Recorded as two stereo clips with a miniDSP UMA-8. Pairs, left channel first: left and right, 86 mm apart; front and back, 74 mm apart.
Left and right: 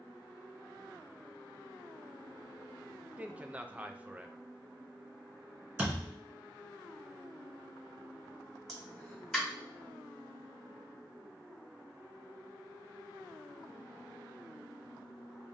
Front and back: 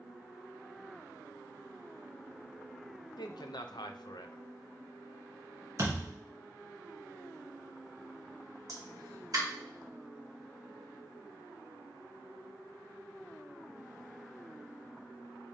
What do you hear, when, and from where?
3.2 s a man speaking: 15° right, 0.6 m
5.8 s a thud: 155° right, 2 m
8.7 s a pop: 175° left, 2 m